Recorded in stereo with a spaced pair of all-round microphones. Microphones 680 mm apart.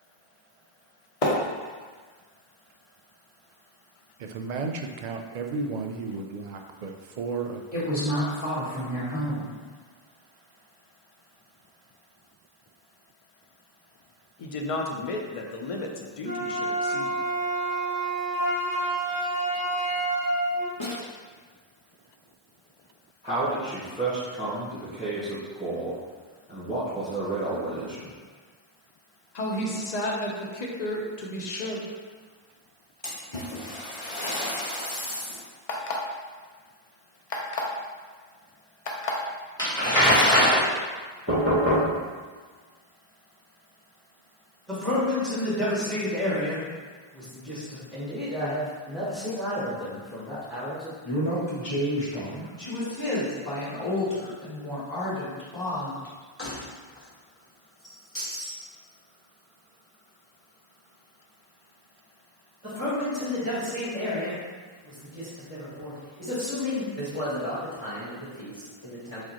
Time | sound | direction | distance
1.2 | a splash | 60° left (ahead or behind) | 0.8 m
4.2 | a man speaking | 85° right | 0.5 m
7.7 | a woman speaking | 20° left (ahead or behind) | 1.7 m
14.4 | a man speaking | 55° left (ahead or behind) | 0.5 m
16.2 | a flute | 10° right (ahead or behind) | 1.3 m
20.8 | a snare drum | 30° left (ahead or behind) | 0.9 m
23.2 | a man speaking | 15° right (ahead or behind) | 1.2 m
29.4 | a woman speaking | 75° left (ahead or behind) | 0.8 m
33.0 | a splash | 60° left (ahead or behind) | 1.3 m
35.7 | an alarm clock | 60° left (ahead or behind) | 0.6 m
39.6 | crumpling | 5° left (ahead or behind) | 1.2 m
41.3 | knocking | 20° right (ahead or behind) | 1.0 m
44.7 | a man speaking | centre (ahead or behind) | 1.1 m
47.9 | a man speaking | centre (ahead or behind) | 0.6 m
51.0 | a man speaking | 40° left (ahead or behind) | 1.6 m
52.6 | a woman speaking | 30° left (ahead or behind) | 1.4 m
56.4 | keys jangling | 20° left (ahead or behind) | 1.1 m
62.6 | a man speaking | 25° right (ahead or behind) | 1.2 m
67.0 | a man speaking | 40° left (ahead or behind) | 1.5 m